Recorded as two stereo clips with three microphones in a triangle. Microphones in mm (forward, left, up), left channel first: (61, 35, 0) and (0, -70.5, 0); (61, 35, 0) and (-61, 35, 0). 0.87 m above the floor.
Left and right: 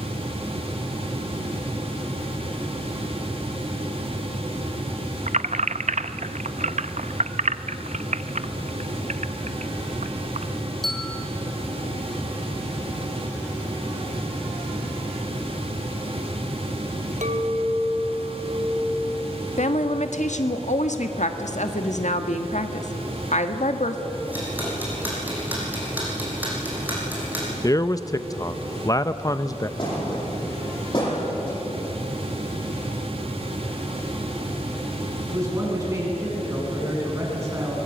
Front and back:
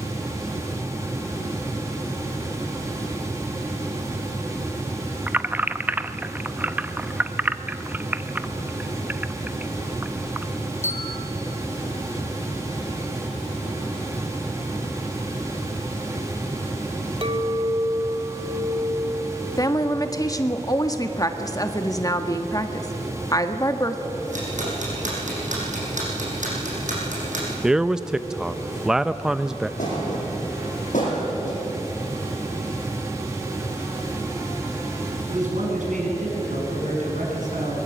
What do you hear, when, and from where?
5.3 s keys jangling: 105° right, 0.6 m
10.8 s a bell: 30° right, 1.8 m
17.2 s a clink: 135° right, 1.8 m
19.6 s a woman speaking: 60° left, 1.5 m
24.3 s ticking: 165° left, 7.5 m
27.6 s a man speaking: 95° left, 0.6 m
29.8 s a thud: 10° left, 10 m
35.3 s a man speaking: 175° left, 6.5 m